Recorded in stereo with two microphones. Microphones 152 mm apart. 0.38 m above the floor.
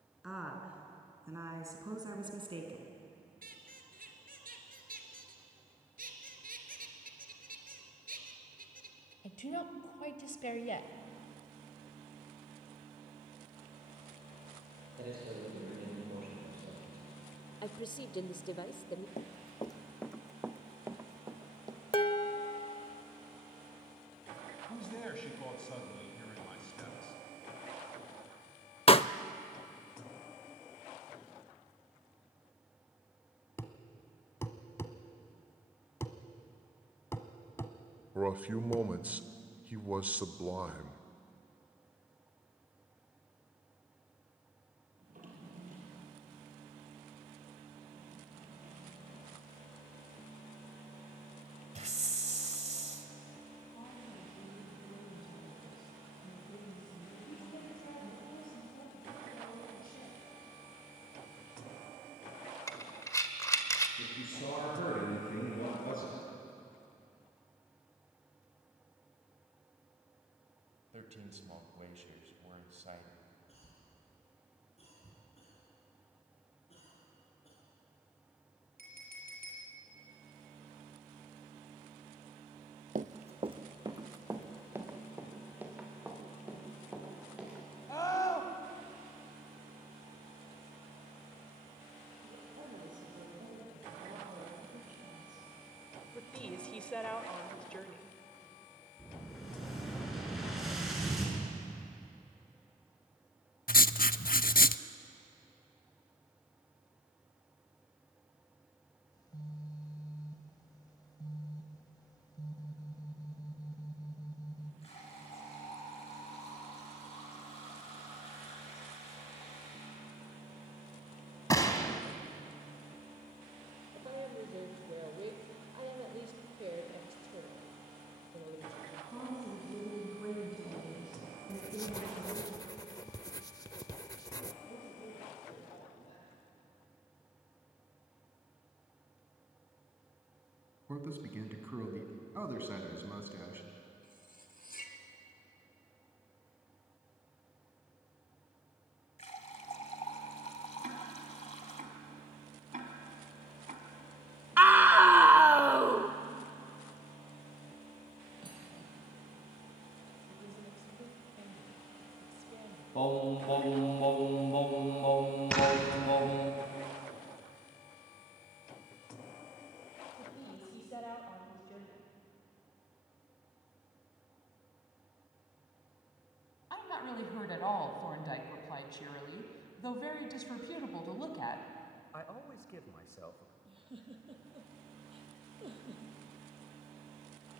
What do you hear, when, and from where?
0.2 s a woman speaking: 5° right (ahead or behind), 4 m; by 2.9 s 40° right (ahead or behind), 3.5 m
3.4 s a squeak: 75° right (ahead or behind), 2.5 m
9.2 s a woman speaking: 60° left (ahead or behind), 1.5 m
15.0 s a man speaking: 85° right, 9 m
17.6 s a woman speaking: 30° left (ahead or behind), 0.9 m
19.2 s running footsteps: 55° left (ahead or behind), 0.8 m; by 21.8 s 30° right (ahead or behind), 1.9 m
21.9 s dishes clattering: 35° left (ahead or behind), 0.8 m
24.7 s a man speaking: 5° left (ahead or behind), 3 m
28.9 s a pop: 40° left (ahead or behind), 0.6 m
33.6 s a thud: 15° left (ahead or behind), 1.3 m
38.1 s a man speaking: 10° right (ahead or behind), 0.9 m
45.0 s a drawer: 65° right (ahead or behind), 5.5 m
51.8 s a hiss: 50° right (ahead or behind), 1.9 m
53.7 s a woman speaking: 30° left (ahead or behind), 3 m
57.3 s a woman speaking: 70° left (ahead or behind), 8 m
62.7 s breathing: 20° left (ahead or behind), 1.6 m
64.0 s a man speaking: 70° left (ahead or behind), 6.5 m
70.9 s a man speaking: 50° right (ahead or behind), 2.5 m
73.5 s a cough: 45° left (ahead or behind), 6 m
78.8 s a clink: 80° right, 5.5 m
83.0 s running footsteps: 65° right (ahead or behind), 0.8 m; by 87.6 s 10° right (ahead or behind), 7.5 m
87.9 s a scream: 20° left (ahead or behind), 3 m
92.2 s a woman speaking: 60° right (ahead or behind), 9 m
96.1 s a woman speaking: 5° left (ahead or behind), 1.5 m
99.0 s an explosion: centre (ahead or behind), 5.5 m
103.7 s writing: 75° left (ahead or behind), 0.5 m
109.1 s a phone buzzing: 25° left (ahead or behind), 2 m
114.8 s a running tap: 40° left (ahead or behind), 9 m
121.5 s a gunshot: 25° left (ahead or behind), 1.7 m
124.0 s a woman speaking: 40° right (ahead or behind), 1.7 m
129.1 s a woman speaking: 5° right (ahead or behind), 5 m
131.5 s writing: 25° left (ahead or behind), 0.6 m
134.6 s a man speaking: 45° left (ahead or behind), 9.5 m
140.9 s a man speaking: 15° right (ahead or behind), 3 m
144.0 s cutlery clinking: 75° left (ahead or behind), 2 m
149.2 s a running tap: 45° left (ahead or behind), 1.6 m
150.8 s ticking: 55° right (ahead or behind), 3 m
154.6 s a scream: 15° right (ahead or behind), 0.9 m
158.4 s cutlery clinking: 30° right (ahead or behind), 5.5 m
160.3 s a woman speaking: 45° right (ahead or behind), 1.8 m
162.9 s singing: 60° left (ahead or behind), 2 m
165.5 s snoring: 5° left (ahead or behind), 6 m
170.2 s a woman speaking: 25° left (ahead or behind), 2 m
176.7 s a woman speaking: 30° left (ahead or behind), 2.5 m
182.1 s a man speaking: 20° left (ahead or behind), 1.3 m
183.7 s a giggle: 35° right (ahead or behind), 3 m